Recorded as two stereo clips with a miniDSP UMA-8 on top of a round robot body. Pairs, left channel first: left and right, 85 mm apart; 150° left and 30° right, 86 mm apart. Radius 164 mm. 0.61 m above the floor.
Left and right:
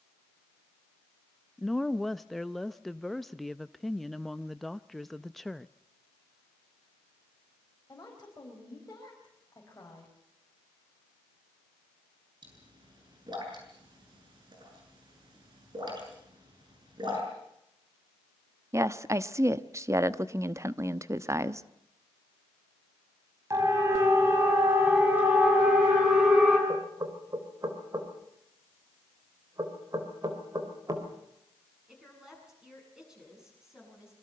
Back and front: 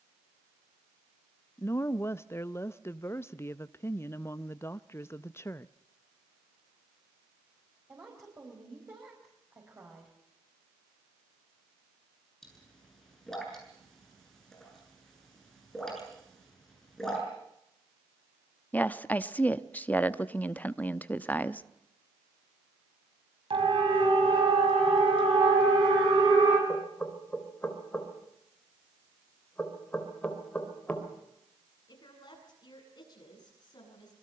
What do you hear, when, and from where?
1.6 s a woman speaking: 175° left, 0.7 m
7.9 s a woman speaking: 30° left, 5 m
12.4 s a pop: 125° right, 8 m
18.7 s a woman speaking: 140° right, 1.0 m
23.5 s a siren: 35° right, 6 m; by 26.6 s 10° right, 8 m
26.7 s knocking: 135° right, 3.5 m
31.9 s a woman speaking: 175° right, 8.5 m